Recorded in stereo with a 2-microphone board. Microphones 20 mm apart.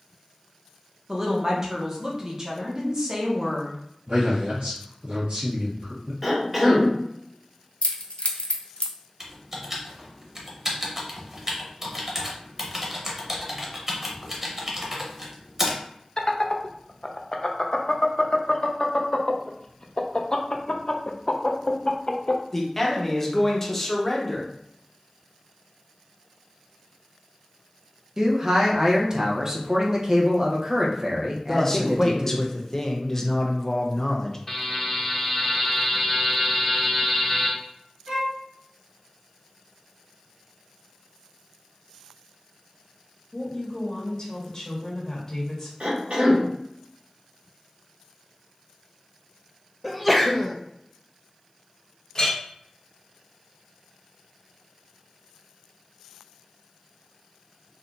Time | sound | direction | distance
1.1 | a woman speaking | 30° right (ahead or behind) | 1.0 m
4.1 | a man speaking | 60° right (ahead or behind) | 1.7 m
6.2 | a cough | 10° right (ahead or behind) | 1.3 m
7.8 | keys jangling | 75° left (ahead or behind) | 0.5 m
9.2 | typing on a keyboard | 15° right (ahead or behind) | 0.9 m
16.2 | laughter | 40° left (ahead or behind) | 0.5 m
22.5 | a man speaking | 10° left (ahead or behind) | 0.9 m
28.2 | a man speaking | 35° right (ahead or behind) | 0.8 m
31.5 | a man speaking | 25° left (ahead or behind) | 0.7 m
34.5 | a buzzer | 15° left (ahead or behind) | 1.6 m
38.1 | a violin | 50° right (ahead or behind) | 1.6 m
43.3 | a woman speaking | 25° left (ahead or behind) | 1.6 m
45.8 | a cough | 80° right | 1.3 m
49.8 | a sneeze | centre (ahead or behind) | 0.7 m
52.1 | a clink | 35° left (ahead or behind) | 1.0 m